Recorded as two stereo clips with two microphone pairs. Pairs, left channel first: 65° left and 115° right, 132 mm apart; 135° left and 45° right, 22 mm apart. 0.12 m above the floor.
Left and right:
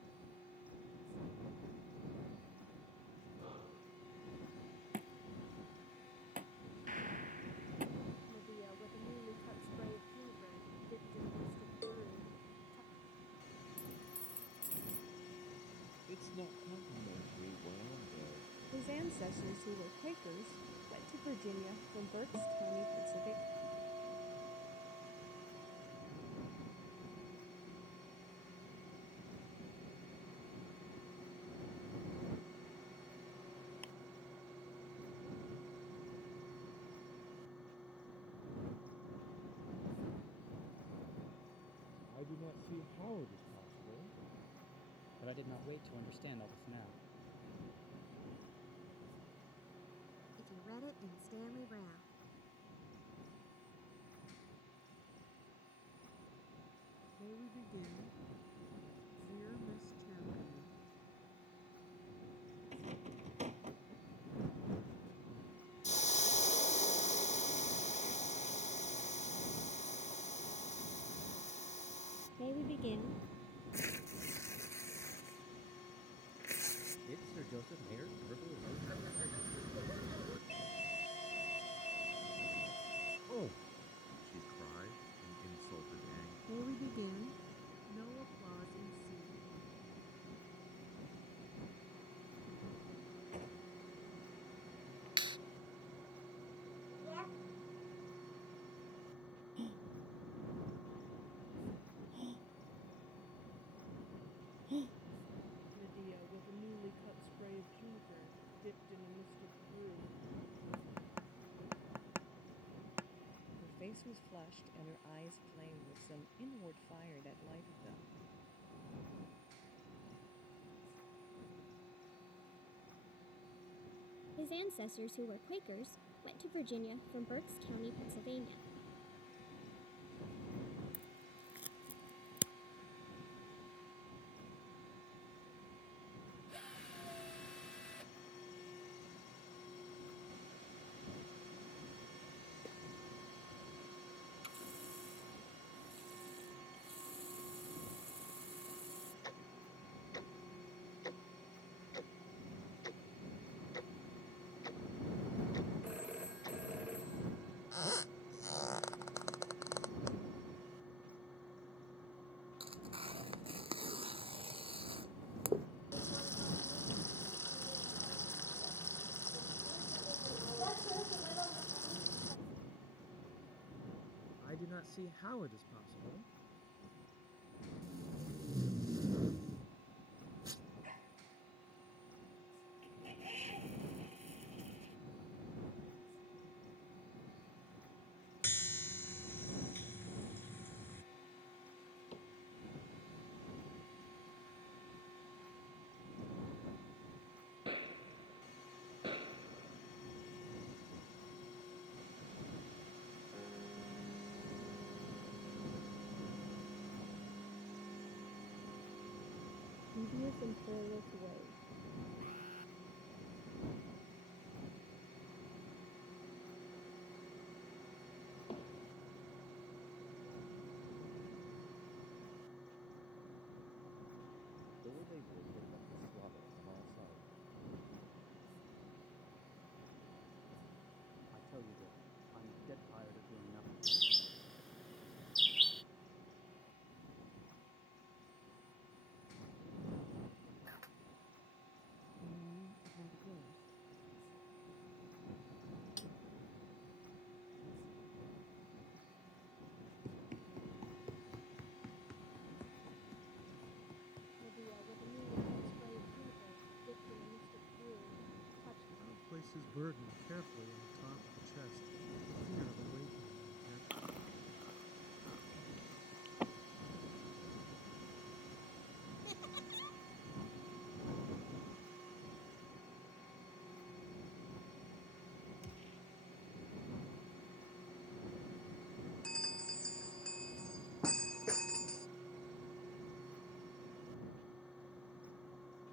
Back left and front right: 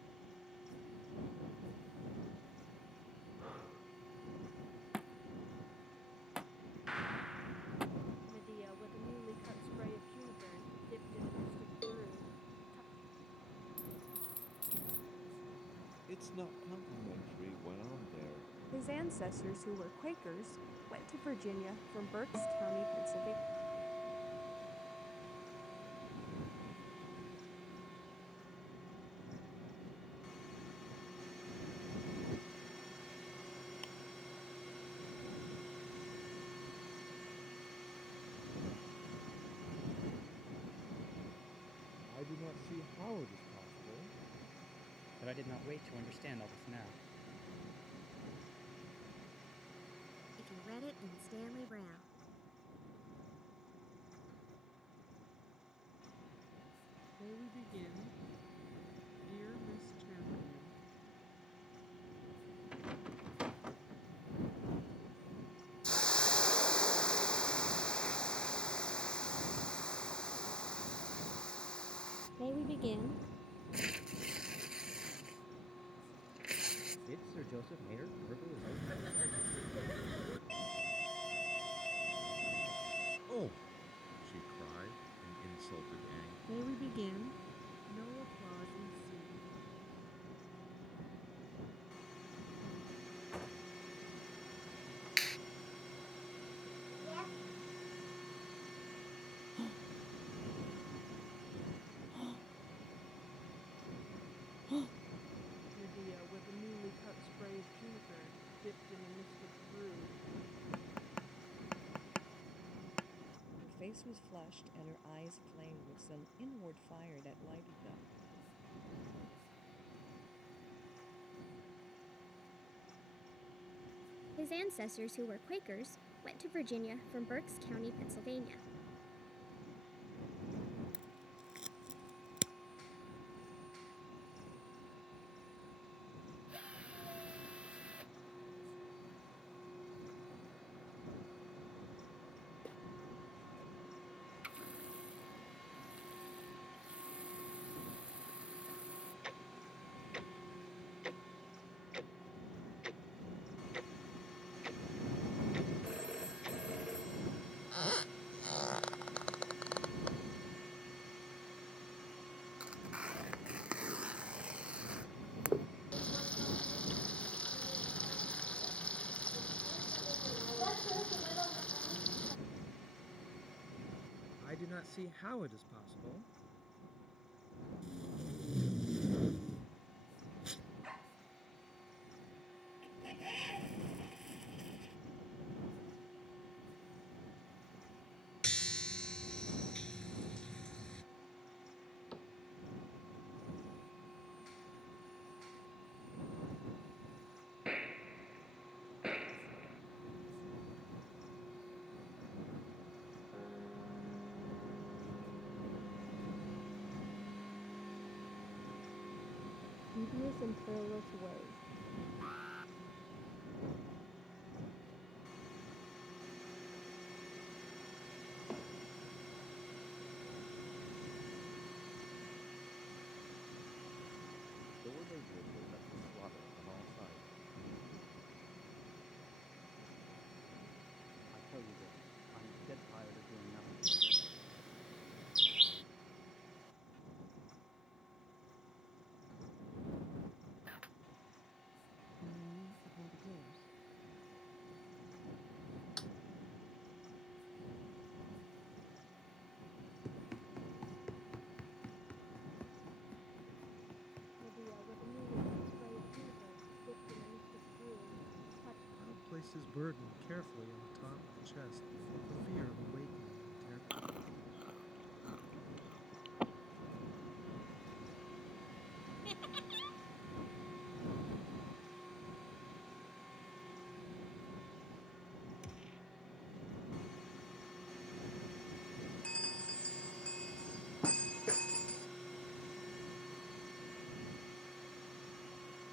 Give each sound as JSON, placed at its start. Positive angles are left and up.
{"t": 3.4, "sound": "breathing", "azimuth_deg": -70}
{"t": 4.9, "sound": "a thud", "azimuth_deg": -110}
{"t": 6.9, "sound": "a gunshot", "azimuth_deg": -110}
{"t": 8.3, "sound": "a woman speaking", "azimuth_deg": 0}
{"t": 11.8, "sound": "a cowbell", "azimuth_deg": 140}
{"t": 13.8, "sound": "a dropped coin", "azimuth_deg": 55}
{"t": 16.1, "sound": "a man speaking", "azimuth_deg": 45}
{"t": 18.7, "sound": "a woman speaking", "azimuth_deg": -130}
{"t": 22.3, "sound": "a guitar", "azimuth_deg": -150}
{"t": 33.8, "sound": "ticking", "azimuth_deg": 140}
{"t": 42.1, "sound": "a man speaking", "azimuth_deg": 40}
{"t": 45.2, "sound": "a man speaking", "azimuth_deg": 35}
{"t": 50.4, "sound": "a woman speaking", "azimuth_deg": 60}
{"t": 57.2, "sound": "a woman speaking", "azimuth_deg": 110}
{"t": 62.7, "sound": "a rattle", "azimuth_deg": -85}
{"t": 65.8, "sound": "a hiss", "azimuth_deg": 95}
{"t": 72.4, "sound": "a woman speaking", "azimuth_deg": 55}
{"t": 73.7, "sound": "tearing paper", "azimuth_deg": 5}
{"t": 77.1, "sound": "a man speaking", "azimuth_deg": -25}
{"t": 78.6, "sound": "laughter", "azimuth_deg": -130}
{"t": 80.5, "sound": "an alarm", "azimuth_deg": 80}
{"t": 83.3, "sound": "a man speaking", "azimuth_deg": 25}
{"t": 86.5, "sound": "a woman speaking", "azimuth_deg": -95}
{"t": 87.9, "sound": "a woman speaking", "azimuth_deg": -25}
{"t": 93.3, "sound": "a drawer", "azimuth_deg": -135}
{"t": 95.2, "sound": "a clap", "azimuth_deg": -150}
{"t": 97.0, "sound": "a child speaking", "azimuth_deg": -40}
{"t": 99.6, "sound": "a gasp", "azimuth_deg": -115}
{"t": 105.8, "sound": "a woman speaking", "azimuth_deg": -105}
{"t": 110.7, "sound": "tapping", "azimuth_deg": 175}
{"t": 113.6, "sound": "a woman speaking", "azimuth_deg": -10}
{"t": 124.4, "sound": "a woman speaking", "azimuth_deg": 55}
{"t": 130.9, "sound": "scissors", "azimuth_deg": -45}
{"t": 136.5, "sound": "a drill", "azimuth_deg": -20}
{"t": 142.7, "sound": "footsteps", "azimuth_deg": 150}
{"t": 144.4, "sound": "a running tap", "azimuth_deg": -70}
{"t": 149.2, "sound": "ticking", "azimuth_deg": 5}
{"t": 155.8, "sound": "a phone ringing", "azimuth_deg": -35}
{"t": 157.7, "sound": "a squeak", "azimuth_deg": 135}
{"t": 162.6, "sound": "tearing paper", "azimuth_deg": -70}
{"t": 165.9, "sound": "frying", "azimuth_deg": 135}
{"t": 174.4, "sound": "a man speaking", "azimuth_deg": 80}
{"t": 177.8, "sound": "tape being pulled", "azimuth_deg": -75}
{"t": 180.8, "sound": "a dog barking", "azimuth_deg": -100}
{"t": 182.8, "sound": "a bird", "azimuth_deg": -115}
{"t": 188.4, "sound": "a chime", "azimuth_deg": 130}
{"t": 192.1, "sound": "a cupboard door", "azimuth_deg": 90}
{"t": 197.7, "sound": "a gunshot", "azimuth_deg": -85}
{"t": 203.3, "sound": "a piano", "azimuth_deg": -30}
{"t": 209.9, "sound": "a woman speaking", "azimuth_deg": -115}
{"t": 212.2, "sound": "an alarm", "azimuth_deg": -105}
{"t": 218.5, "sound": "hammering", "azimuth_deg": 20}
{"t": 224.8, "sound": "a man speaking", "azimuth_deg": -105}
{"t": 231.3, "sound": "a man speaking", "azimuth_deg": -50}
{"t": 233.8, "sound": "a bird", "azimuth_deg": -20}
{"t": 240.7, "sound": "a camera shutter", "azimuth_deg": -45}
{"t": 242.2, "sound": "a woman speaking", "azimuth_deg": 140}
{"t": 246.0, "sound": "a snare drum", "azimuth_deg": 80}
{"t": 250.1, "sound": "running footsteps", "azimuth_deg": -120}
{"t": 254.4, "sound": "a woman speaking", "azimuth_deg": -20}
{"t": 259.0, "sound": "a man speaking", "azimuth_deg": -120}
{"t": 263.9, "sound": "chewing", "azimuth_deg": -35}
{"t": 269.2, "sound": "laughter", "azimuth_deg": 130}
{"t": 275.6, "sound": "a gunshot", "azimuth_deg": -85}
{"t": 279.2, "sound": "a bell", "azimuth_deg": 150}